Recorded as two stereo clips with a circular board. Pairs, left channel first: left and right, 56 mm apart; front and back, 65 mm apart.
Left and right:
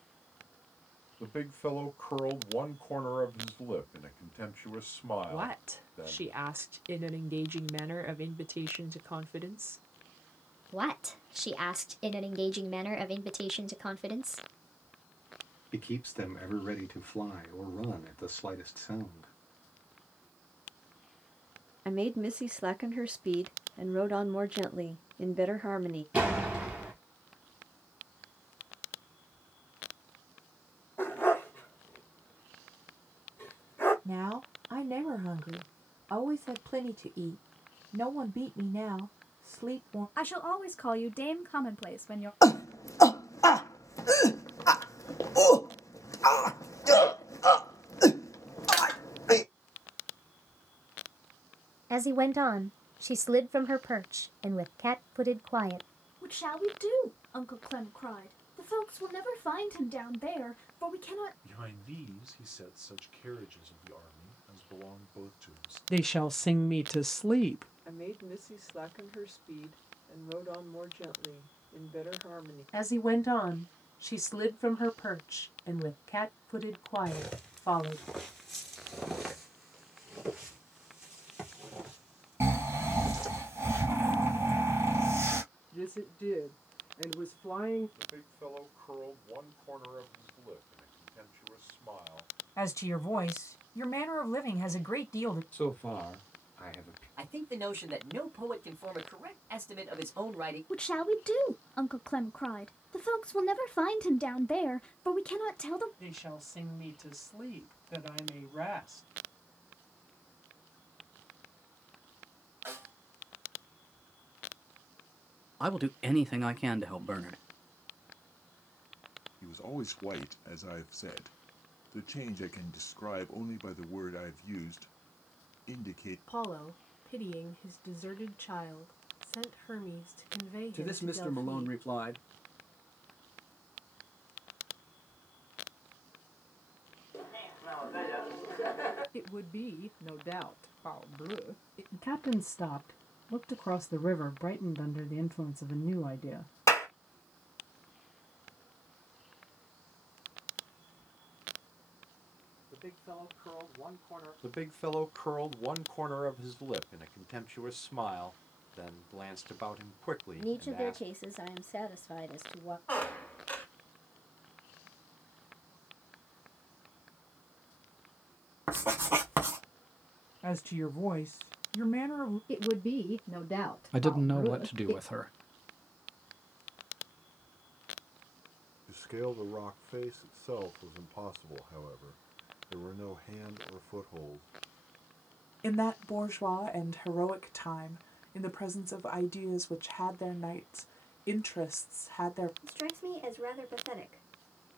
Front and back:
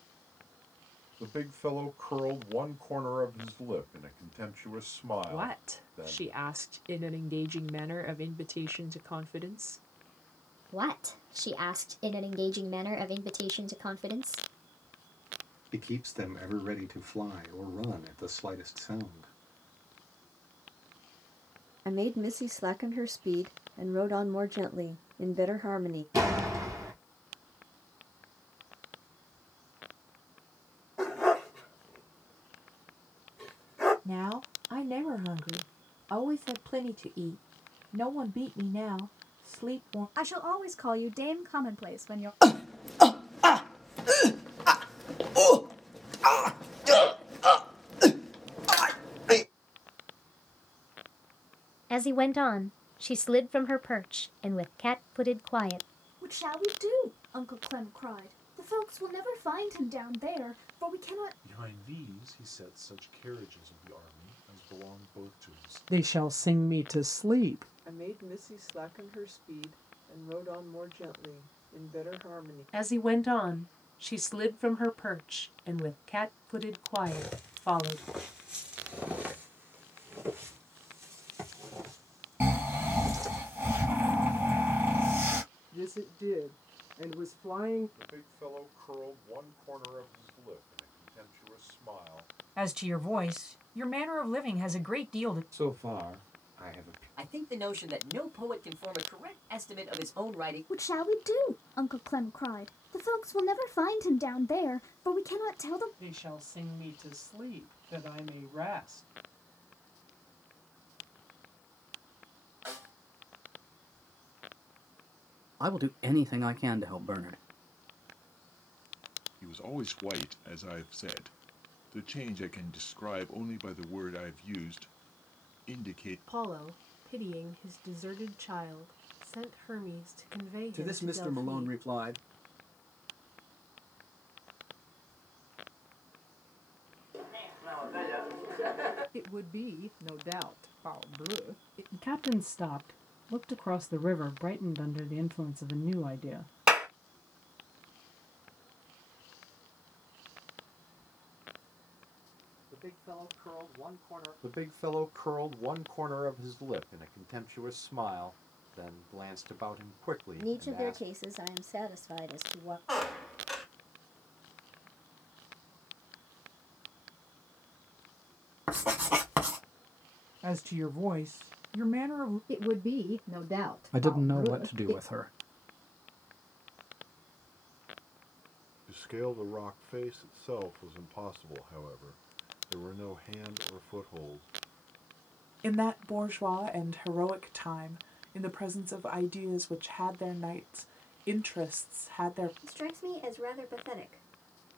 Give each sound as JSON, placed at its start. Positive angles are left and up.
{"t": 1.2, "sound": "a man speaking", "azimuth_deg": 140, "distance_m": 1.6}
{"t": 5.3, "sound": "a woman speaking", "azimuth_deg": -135, "distance_m": 0.8}
{"t": 10.7, "sound": "a woman speaking", "azimuth_deg": -170, "distance_m": 0.9}
{"t": 15.7, "sound": "a man speaking", "azimuth_deg": 150, "distance_m": 1.9}
{"t": 21.9, "sound": "a woman speaking", "azimuth_deg": -160, "distance_m": 0.7}
{"t": 26.1, "sound": "a door slam", "azimuth_deg": -155, "distance_m": 1.6}
{"t": 31.0, "sound": "a dog barking", "azimuth_deg": 95, "distance_m": 1.4}
{"t": 34.0, "sound": "a woman speaking", "azimuth_deg": -135, "distance_m": 0.7}
{"t": 40.2, "sound": "a woman speaking", "azimuth_deg": 145, "distance_m": 0.9}
{"t": 42.4, "sound": "a shout", "azimuth_deg": 90, "distance_m": 0.5}
{"t": 48.7, "sound": "crushing", "azimuth_deg": 170, "distance_m": 2.5}
{"t": 51.9, "sound": "a woman speaking", "azimuth_deg": -75, "distance_m": 0.6}
{"t": 56.2, "sound": "a woman speaking", "azimuth_deg": 150, "distance_m": 1.8}
{"t": 61.4, "sound": "a man speaking", "azimuth_deg": -165, "distance_m": 1.6}
{"t": 65.9, "sound": "a woman speaking", "azimuth_deg": 175, "distance_m": 0.5}
{"t": 67.8, "sound": "a woman speaking", "azimuth_deg": -175, "distance_m": 2.5}
{"t": 72.7, "sound": "a woman speaking", "azimuth_deg": 85, "distance_m": 1.1}
{"t": 77.1, "sound": "footsteps", "azimuth_deg": 45, "distance_m": 1.5}
{"t": 82.4, "sound": "snoring", "azimuth_deg": -130, "distance_m": 3.0}
{"t": 85.7, "sound": "a woman speaking", "azimuth_deg": 150, "distance_m": 1.6}
{"t": 88.0, "sound": "a man speaking", "azimuth_deg": -145, "distance_m": 2.5}
{"t": 92.6, "sound": "a woman speaking", "azimuth_deg": 100, "distance_m": 1.3}
{"t": 95.5, "sound": "a man speaking", "azimuth_deg": 150, "distance_m": 1.8}
{"t": 97.2, "sound": "a man speaking", "azimuth_deg": -140, "distance_m": 2.5}
{"t": 100.7, "sound": "a woman speaking", "azimuth_deg": 20, "distance_m": 0.5}
{"t": 106.0, "sound": "a woman speaking", "azimuth_deg": 180, "distance_m": 3.0}
{"t": 112.7, "sound": "a snare drum", "azimuth_deg": -135, "distance_m": 2.0}
{"t": 115.6, "sound": "a man speaking", "azimuth_deg": -175, "distance_m": 0.6}
{"t": 119.4, "sound": "a man speaking", "azimuth_deg": 75, "distance_m": 0.6}
{"t": 126.3, "sound": "a woman speaking", "azimuth_deg": 140, "distance_m": 1.3}
{"t": 130.7, "sound": "a man speaking", "azimuth_deg": 135, "distance_m": 1.1}
{"t": 137.1, "sound": "laughter", "azimuth_deg": 130, "distance_m": 1.8}
{"t": 139.1, "sound": "a woman speaking", "azimuth_deg": 135, "distance_m": 0.9}
{"t": 141.9, "sound": "a woman speaking", "azimuth_deg": 105, "distance_m": 0.8}
{"t": 146.7, "sound": "a clap", "azimuth_deg": 110, "distance_m": 2.0}
{"t": 152.7, "sound": "a man speaking", "azimuth_deg": -160, "distance_m": 1.6}
{"t": 154.4, "sound": "a man speaking", "azimuth_deg": 175, "distance_m": 1.0}
{"t": 160.4, "sound": "a woman speaking", "azimuth_deg": 145, "distance_m": 1.0}
{"t": 162.9, "sound": "a squeak", "azimuth_deg": 95, "distance_m": 1.0}
{"t": 168.7, "sound": "writing", "azimuth_deg": -130, "distance_m": 2.0}
{"t": 170.4, "sound": "a woman speaking", "azimuth_deg": 135, "distance_m": 0.5}
{"t": 172.5, "sound": "a woman speaking", "azimuth_deg": 160, "distance_m": 1.2}
{"t": 173.9, "sound": "a man speaking", "azimuth_deg": -175, "distance_m": 0.7}
{"t": 178.9, "sound": "a man speaking", "azimuth_deg": -115, "distance_m": 0.8}
{"t": 185.6, "sound": "a woman speaking", "azimuth_deg": 120, "distance_m": 1.0}
{"t": 192.6, "sound": "a woman speaking", "azimuth_deg": -135, "distance_m": 1.3}